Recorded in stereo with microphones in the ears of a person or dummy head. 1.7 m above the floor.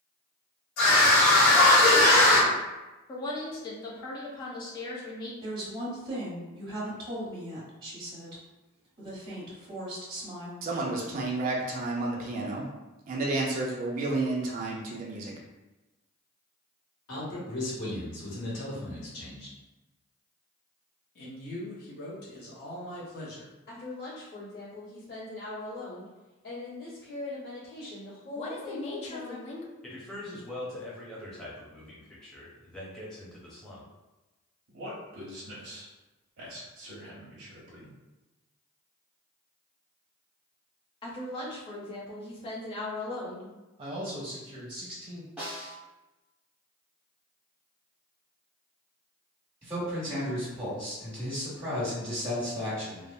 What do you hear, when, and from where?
0.8 s a scream: 75° left (ahead or behind), 1.5 m
3.1 s a woman speaking: 25° left (ahead or behind), 0.6 m
5.4 s a woman speaking: 25° right (ahead or behind), 1.3 m
10.6 s a man speaking: 50° right (ahead or behind), 0.5 m
17.1 s a man speaking: 75° left (ahead or behind), 1.7 m
21.1 s a man speaking: 50° left (ahead or behind), 0.9 m
23.7 s a woman speaking: 70° left (ahead or behind), 1.5 m
28.4 s a woman speaking: 40° left (ahead or behind), 0.6 m
29.8 s a man speaking: 5° left (ahead or behind), 0.6 m
34.7 s a man speaking: 70° right (ahead or behind), 1.0 m
41.0 s a woman speaking: 25° left (ahead or behind), 0.7 m
43.8 s a man speaking: 25° right (ahead or behind), 0.7 m
45.4 s a snare drum: 5° right (ahead or behind), 0.7 m
49.6 s a man speaking: 15° right (ahead or behind), 1.3 m